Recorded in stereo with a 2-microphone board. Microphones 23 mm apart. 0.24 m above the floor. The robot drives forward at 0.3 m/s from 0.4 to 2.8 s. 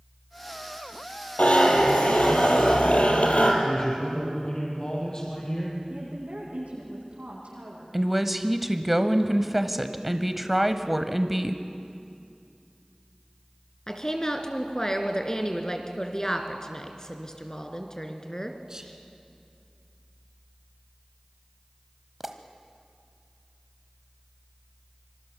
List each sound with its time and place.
1.4 s a zipper: 70° left (ahead or behind), 3.5 m; by 3.5 s 75° left (ahead or behind), 3.5 m
3.6 s a man speaking: 35° left (ahead or behind), 7.5 m
5.9 s a woman speaking: 85° right, 10 m
7.9 s a woman speaking: 5° right (ahead or behind), 1.0 m
13.9 s a woman speaking: 30° left (ahead or behind), 3 m
18.7 s whispering: 25° right (ahead or behind), 2.5 m
22.2 s a pop: 10° right (ahead or behind), 1.5 m